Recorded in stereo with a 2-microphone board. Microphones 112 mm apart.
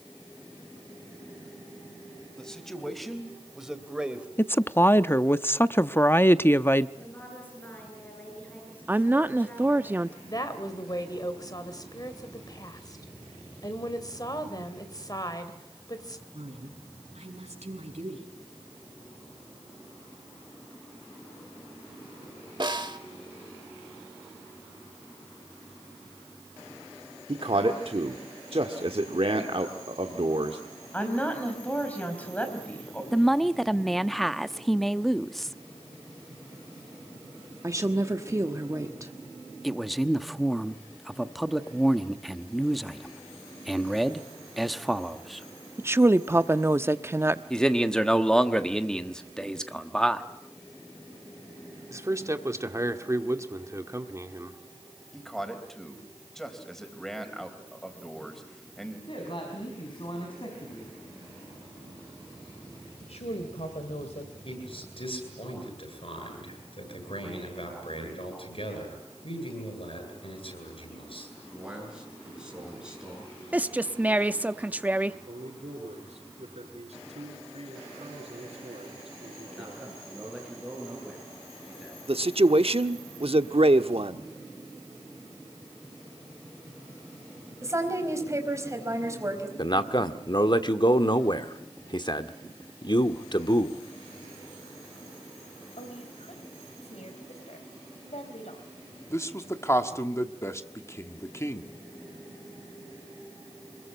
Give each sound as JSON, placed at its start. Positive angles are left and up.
{"t": 2.4, "sound": "a man speaking", "side_deg": 5, "distance_m": 3.5}
{"t": 4.4, "sound": "a woman speaking", "side_deg": 20, "distance_m": 0.6}
{"t": 7.0, "sound": "a woman speaking", "side_deg": 15, "distance_m": 9.0}
{"t": 8.9, "sound": "a woman speaking", "side_deg": -20, "distance_m": 0.6}
{"t": 10.2, "sound": "a woman speaking", "side_deg": 35, "distance_m": 2.5}
{"t": 16.3, "sound": "a woman speaking", "side_deg": -80, "distance_m": 5.5}
{"t": 22.6, "sound": "a snare drum", "side_deg": -45, "distance_m": 1.3}
{"t": 27.3, "sound": "a man speaking", "side_deg": -60, "distance_m": 1.5}
{"t": 30.9, "sound": "a woman speaking", "side_deg": 15, "distance_m": 4.5}
{"t": 33.1, "sound": "a woman speaking", "side_deg": 0, "distance_m": 0.6}
{"t": 37.6, "sound": "a woman speaking", "side_deg": -30, "distance_m": 1.3}
{"t": 39.6, "sound": "a man speaking", "side_deg": 0, "distance_m": 0.9}
{"t": 45.8, "sound": "a woman speaking", "side_deg": -25, "distance_m": 0.7}
{"t": 47.5, "sound": "a man speaking", "side_deg": 5, "distance_m": 1.2}
{"t": 51.9, "sound": "a man speaking", "side_deg": -30, "distance_m": 1.7}
{"t": 55.1, "sound": "a man speaking", "side_deg": 5, "distance_m": 4.0}
{"t": 59.1, "sound": "a man speaking", "side_deg": 50, "distance_m": 5.0}
{"t": 63.0, "sound": "a woman speaking", "side_deg": 70, "distance_m": 2.5}
{"t": 64.5, "sound": "a man speaking", "side_deg": 55, "distance_m": 9.5}
{"t": 71.4, "sound": "a man speaking", "side_deg": -10, "distance_m": 8.5}
{"t": 73.5, "sound": "a woman speaking", "side_deg": -15, "distance_m": 0.6}
{"t": 75.3, "sound": "a man speaking", "side_deg": -75, "distance_m": 7.0}
{"t": 79.5, "sound": "a man speaking", "side_deg": -5, "distance_m": 9.0}
{"t": 82.1, "sound": "a man speaking", "side_deg": -60, "distance_m": 1.1}
{"t": 87.6, "sound": "a woman speaking", "side_deg": -25, "distance_m": 4.5}
{"t": 89.6, "sound": "a man speaking", "side_deg": 40, "distance_m": 1.2}
{"t": 95.8, "sound": "a woman speaking", "side_deg": 75, "distance_m": 4.5}
{"t": 99.1, "sound": "a man speaking", "side_deg": 25, "distance_m": 1.4}